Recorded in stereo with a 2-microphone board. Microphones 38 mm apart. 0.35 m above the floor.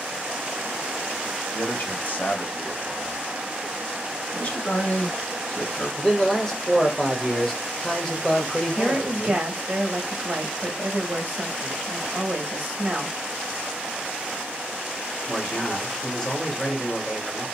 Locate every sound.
1.5 s a man speaking: 50° left (ahead or behind), 1.2 m
4.3 s a man speaking: 40° left (ahead or behind), 1.6 m
6.0 s a man speaking: 15° left (ahead or behind), 0.8 m
8.8 s a woman speaking: 50° right (ahead or behind), 1.3 m
15.3 s a man speaking: 10° left (ahead or behind), 1.8 m